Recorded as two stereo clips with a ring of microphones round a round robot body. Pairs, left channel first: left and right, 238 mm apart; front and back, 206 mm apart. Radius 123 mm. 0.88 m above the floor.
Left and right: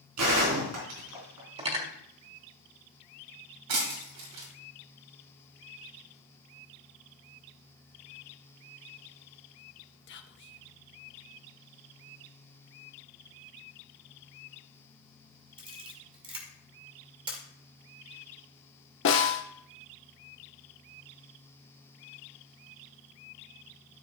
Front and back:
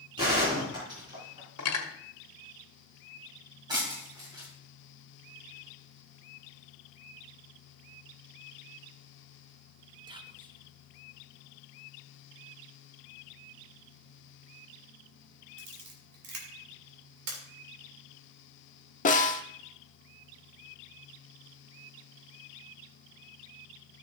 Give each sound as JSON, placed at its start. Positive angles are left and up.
{"t": 0.2, "sound": "a gunshot", "azimuth_deg": -110, "distance_m": 4.0}
{"t": 1.6, "sound": "cutlery clinking", "azimuth_deg": -25, "distance_m": 1.6}
{"t": 3.7, "sound": "breaking glass", "azimuth_deg": -105, "distance_m": 2.5}
{"t": 10.1, "sound": "whispering", "azimuth_deg": 115, "distance_m": 1.2}
{"t": 15.6, "sound": "a camera shutter", "azimuth_deg": -160, "distance_m": 2.0}
{"t": 19.1, "sound": "a snare drum", "azimuth_deg": 50, "distance_m": 1.1}